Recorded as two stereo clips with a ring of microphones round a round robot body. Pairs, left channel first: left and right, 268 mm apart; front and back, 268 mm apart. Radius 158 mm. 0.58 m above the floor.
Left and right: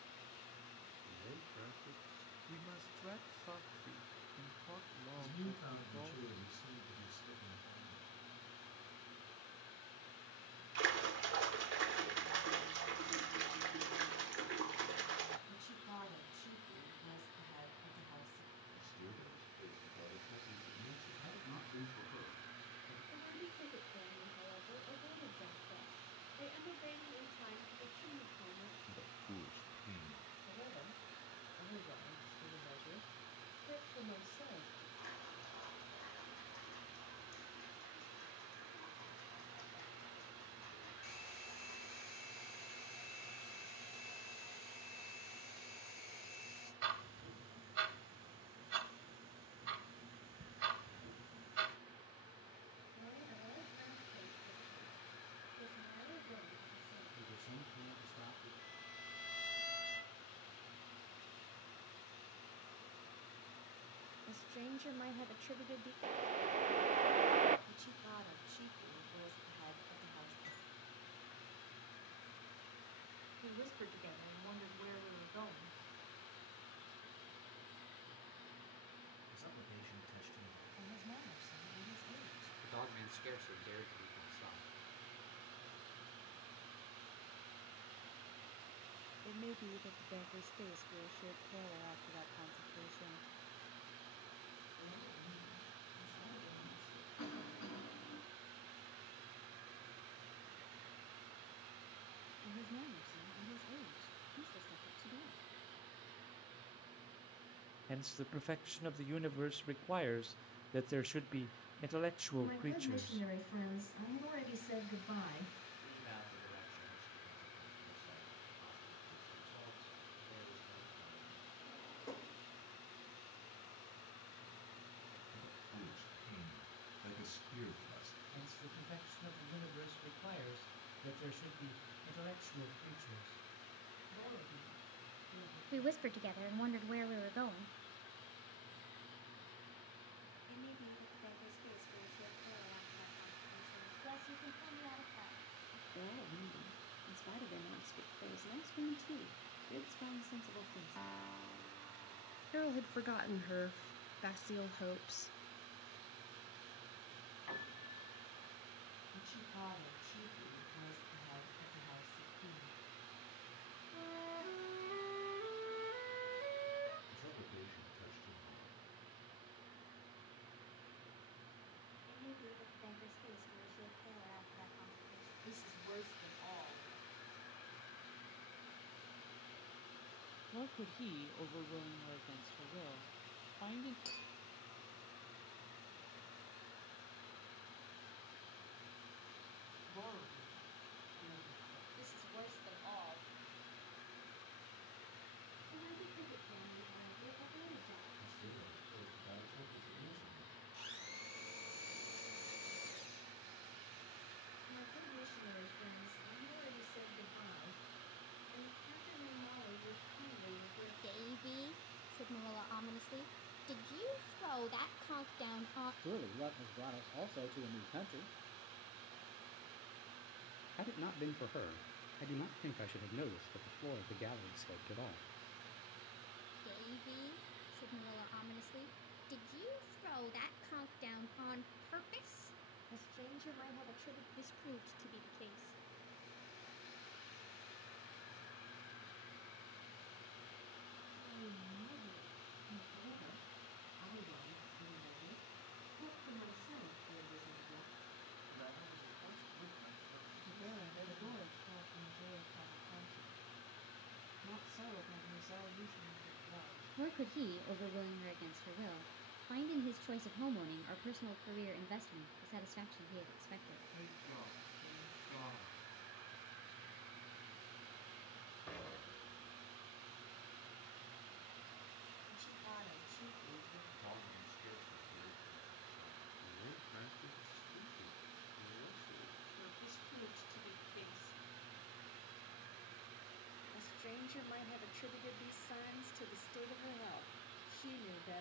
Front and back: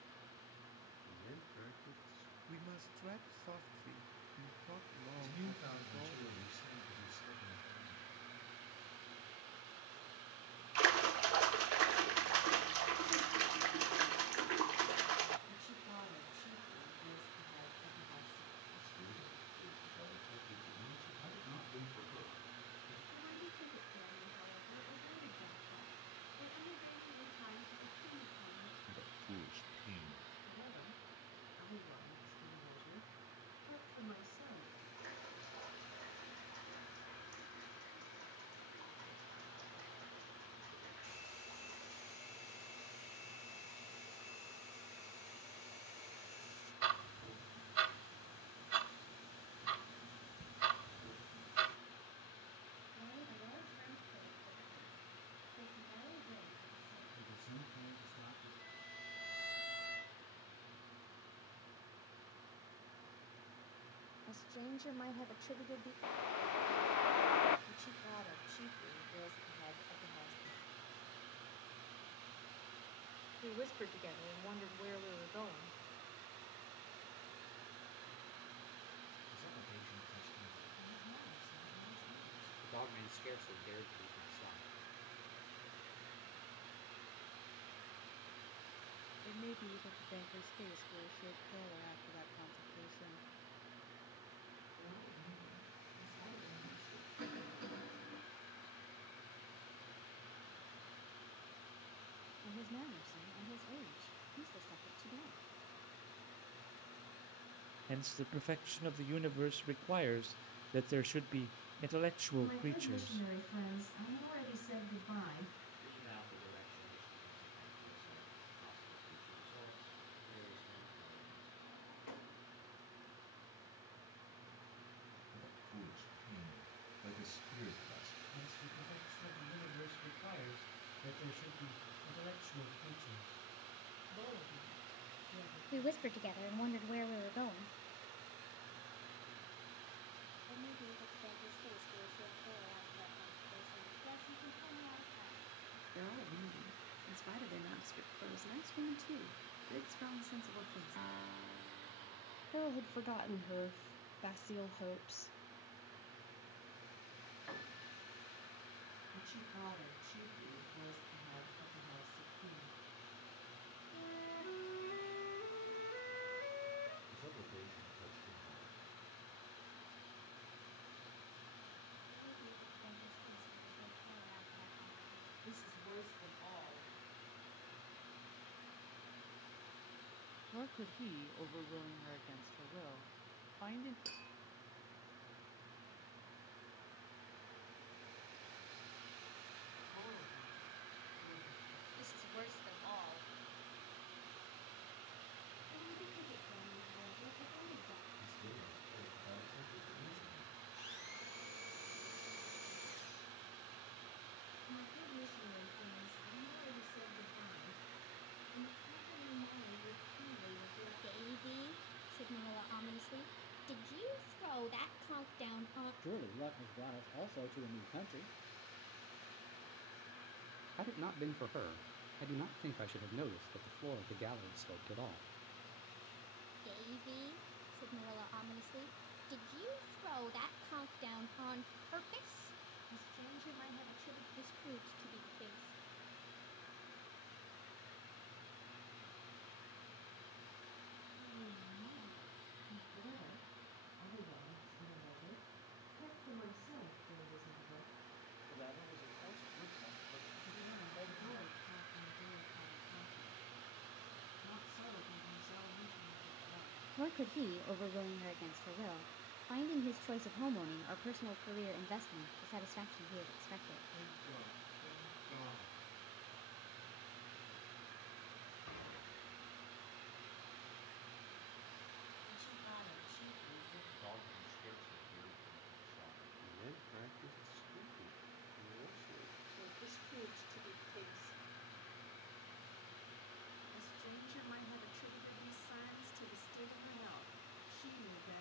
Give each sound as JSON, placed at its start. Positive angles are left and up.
{"t": 1.0, "sound": "a man speaking", "azimuth_deg": -35, "distance_m": 1.9}
{"t": 2.5, "sound": "a man speaking", "azimuth_deg": -175, "distance_m": 0.9}
{"t": 5.2, "sound": "a man speaking", "azimuth_deg": 130, "distance_m": 2.5}
{"t": 10.8, "sound": "a splash", "azimuth_deg": -140, "distance_m": 0.7}
{"t": 15.5, "sound": "a woman speaking", "azimuth_deg": 115, "distance_m": 5.0}
{"t": 18.7, "sound": "a man speaking", "azimuth_deg": 85, "distance_m": 5.5}
{"t": 21.2, "sound": "a man speaking", "azimuth_deg": 90, "distance_m": 7.0}
{"t": 23.1, "sound": "a woman speaking", "azimuth_deg": 25, "distance_m": 2.5}
{"t": 28.9, "sound": "a man speaking", "azimuth_deg": 165, "distance_m": 0.7}
{"t": 30.5, "sound": "a woman speaking", "azimuth_deg": 30, "distance_m": 3.0}
{"t": 35.0, "sound": "a splash", "azimuth_deg": 125, "distance_m": 6.5}
{"t": 41.0, "sound": "a hair dryer", "azimuth_deg": 70, "distance_m": 5.0}
{"t": 46.8, "sound": "ticking", "azimuth_deg": -140, "distance_m": 1.5}
{"t": 53.0, "sound": "a woman speaking", "azimuth_deg": 70, "distance_m": 3.5}
{"t": 57.1, "sound": "a man speaking", "azimuth_deg": 50, "distance_m": 3.5}
{"t": 58.6, "sound": "a violin", "azimuth_deg": 95, "distance_m": 5.0}
{"t": 64.3, "sound": "a woman speaking", "azimuth_deg": -60, "distance_m": 0.8}
{"t": 66.0, "sound": "a whoosh", "azimuth_deg": -25, "distance_m": 0.5}
{"t": 67.7, "sound": "a woman speaking", "azimuth_deg": -60, "distance_m": 3.0}
{"t": 70.5, "sound": "cutlery clinking", "azimuth_deg": 70, "distance_m": 5.5}
{"t": 73.4, "sound": "a woman speaking", "azimuth_deg": -90, "distance_m": 1.9}
{"t": 79.3, "sound": "a man speaking", "azimuth_deg": 60, "distance_m": 3.5}
{"t": 80.8, "sound": "a woman speaking", "azimuth_deg": 0, "distance_m": 4.0}
{"t": 82.6, "sound": "a man speaking", "azimuth_deg": -55, "distance_m": 2.5}
{"t": 89.2, "sound": "a woman speaking", "azimuth_deg": -35, "distance_m": 0.6}
{"t": 94.8, "sound": "a woman speaking", "azimuth_deg": 120, "distance_m": 9.5}
{"t": 97.2, "sound": "a cough", "azimuth_deg": 120, "distance_m": 7.5}
{"t": 102.4, "sound": "a woman speaking", "azimuth_deg": -85, "distance_m": 0.8}
{"t": 107.9, "sound": "a man speaking", "azimuth_deg": -175, "distance_m": 0.6}
{"t": 112.4, "sound": "a woman speaking", "azimuth_deg": 50, "distance_m": 4.0}
{"t": 115.8, "sound": "a man speaking", "azimuth_deg": 90, "distance_m": 8.0}
{"t": 121.6, "sound": "a drawer", "azimuth_deg": 15, "distance_m": 1.2}
{"t": 125.3, "sound": "a man speaking", "azimuth_deg": 105, "distance_m": 4.5}
{"t": 128.3, "sound": "a man speaking", "azimuth_deg": 65, "distance_m": 4.0}
{"t": 134.1, "sound": "a woman speaking", "azimuth_deg": 115, "distance_m": 2.5}
{"t": 135.7, "sound": "a woman speaking", "azimuth_deg": -55, "distance_m": 0.8}
{"t": 140.5, "sound": "a woman speaking", "azimuth_deg": 110, "distance_m": 1.4}
{"t": 144.0, "sound": "a woman speaking", "azimuth_deg": -10, "distance_m": 4.0}
{"t": 145.9, "sound": "a woman speaking", "azimuth_deg": 150, "distance_m": 1.3}
{"t": 150.9, "sound": "a piano", "azimuth_deg": 170, "distance_m": 0.7}
{"t": 152.5, "sound": "a woman speaking", "azimuth_deg": 60, "distance_m": 0.7}
{"t": 157.5, "sound": "a piano", "azimuth_deg": 90, "distance_m": 4.0}
{"t": 159.1, "sound": "a woman speaking", "azimuth_deg": 115, "distance_m": 4.5}
{"t": 163.9, "sound": "a flute", "azimuth_deg": -45, "distance_m": 2.0}
{"t": 167.1, "sound": "a man speaking", "azimuth_deg": 75, "distance_m": 2.5}
{"t": 172.1, "sound": "a woman speaking", "azimuth_deg": 0, "distance_m": 5.0}
{"t": 175.4, "sound": "a woman speaking", "azimuth_deg": 70, "distance_m": 5.5}
{"t": 180.5, "sound": "a woman speaking", "azimuth_deg": 65, "distance_m": 0.6}
{"t": 184.1, "sound": "tapping", "azimuth_deg": 110, "distance_m": 6.0}
{"t": 189.9, "sound": "a woman speaking", "azimuth_deg": 0, "distance_m": 5.5}
{"t": 192.0, "sound": "a woman speaking", "azimuth_deg": -155, "distance_m": 1.9}
{"t": 195.7, "sound": "a woman speaking", "azimuth_deg": 110, "distance_m": 9.5}
{"t": 198.2, "sound": "a man speaking", "azimuth_deg": 135, "distance_m": 4.5}
{"t": 200.7, "sound": "a blender", "azimuth_deg": 70, "distance_m": 7.0}
{"t": 204.7, "sound": "a woman speaking", "azimuth_deg": 50, "distance_m": 2.5}
{"t": 211.0, "sound": "a woman speaking", "azimuth_deg": 35, "distance_m": 1.1}
{"t": 216.0, "sound": "a man speaking", "azimuth_deg": -35, "distance_m": 0.8}
{"t": 220.8, "sound": "a man speaking", "azimuth_deg": 130, "distance_m": 0.7}
{"t": 226.7, "sound": "a woman speaking", "azimuth_deg": 120, "distance_m": 0.8}
{"t": 232.9, "sound": "a woman speaking", "azimuth_deg": 15, "distance_m": 6.0}
{"t": 234.4, "sound": "a woman speaking", "azimuth_deg": 80, "distance_m": 0.7}
{"t": 241.1, "sound": "a woman speaking", "azimuth_deg": 5, "distance_m": 7.0}
{"t": 242.9, "sound": "a woman speaking", "azimuth_deg": 75, "distance_m": 6.0}
{"t": 248.5, "sound": "a man speaking", "azimuth_deg": -70, "distance_m": 3.0}
{"t": 250.5, "sound": "a woman speaking", "azimuth_deg": -10, "distance_m": 3.5}
{"t": 257.0, "sound": "a woman speaking", "azimuth_deg": -105, "distance_m": 0.7}
{"t": 263.9, "sound": "a man speaking", "azimuth_deg": 115, "distance_m": 6.5}
{"t": 268.7, "sound": "dishes clattering", "azimuth_deg": 5, "distance_m": 1.9}
{"t": 272.3, "sound": "a woman speaking", "azimuth_deg": -45, "distance_m": 3.5}
{"t": 273.9, "sound": "a man speaking", "azimuth_deg": 90, "distance_m": 3.5}
{"t": 276.4, "sound": "a man speaking", "azimuth_deg": 115, "distance_m": 1.3}
{"t": 279.8, "sound": "a woman speaking", "azimuth_deg": 105, "distance_m": 2.5}
{"t": 283.7, "sound": "a woman speaking", "azimuth_deg": 35, "distance_m": 1.4}